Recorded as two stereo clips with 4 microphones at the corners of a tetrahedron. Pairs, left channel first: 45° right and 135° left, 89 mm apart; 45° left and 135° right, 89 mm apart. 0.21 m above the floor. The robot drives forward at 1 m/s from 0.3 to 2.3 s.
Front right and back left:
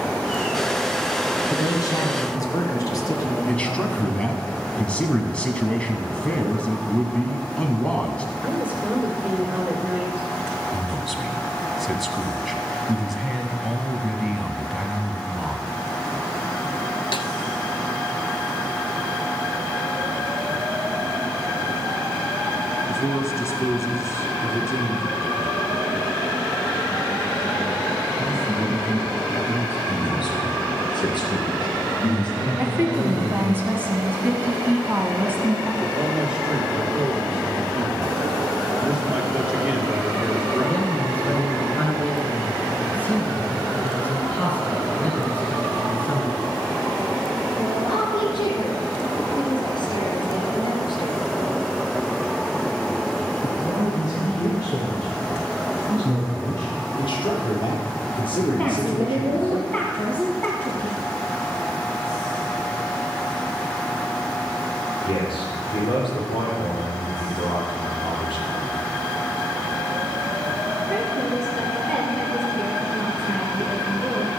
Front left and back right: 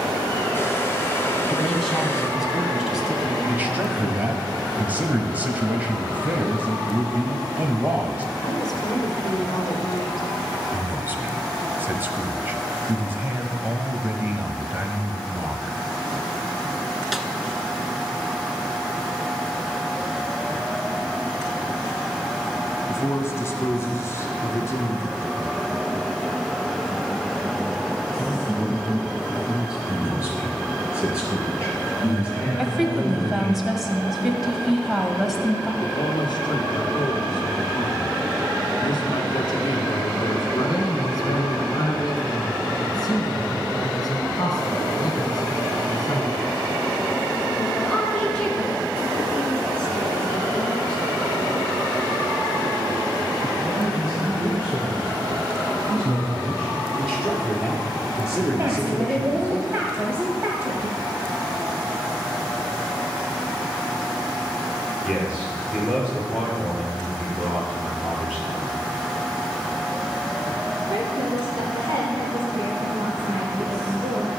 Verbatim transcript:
Today's Sergeant was privileged to stipulate instructing that, considering the situation of affairs, it would be unwise. I was fond of being out at night. Who knows me, said Scrooge, with his hand already on the diamond lock. The force disposes of its inventory. I frequently found specimens fifty feet high, less than five. Almost straight for holes. This might once again by the very ground. It's very renovated and simple. It's impossible to make it on some of it. I'll be cheaper. Because I see what I think the numbers are. Why does he do so? There's no knowledge. It's struck her that, considering the situation. Yes, he loves the white woman whom he brought from her father's home. Frank noticed that the head had disappeared from last night the open door.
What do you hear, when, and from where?
1.5 s a man speaking: 35° right, 2.5 m; by 4.2 s 55° right, 2.5 m
3.5 s a man speaking: 100° right, 1.2 m
8.4 s a woman speaking: 65° left, 2.5 m
10.7 s a man speaking: 135° right, 1.0 m
17.1 s a snare drum: 50° right, 0.8 m
22.9 s a man speaking: 5° right, 1.4 m
28.2 s a man speaking: 60° right, 1.6 m
29.9 s a man speaking: 60° right, 3.5 m
32.6 s a woman speaking: 140° left, 1.6 m
35.8 s a man speaking: 60° left, 2 m
40.6 s a man speaking: 20° left, 2 m
47.6 s a woman speaking: 35° right, 3 m
53.4 s a man speaking: 85° right, 3.5 m
57.0 s a man speaking: 55° right, 4.5 m
58.6 s a woman speaking: 100° right, 1.7 m
65.0 s a man speaking: 60° right, 6.5 m
70.9 s a woman speaking: 115° right, 2.5 m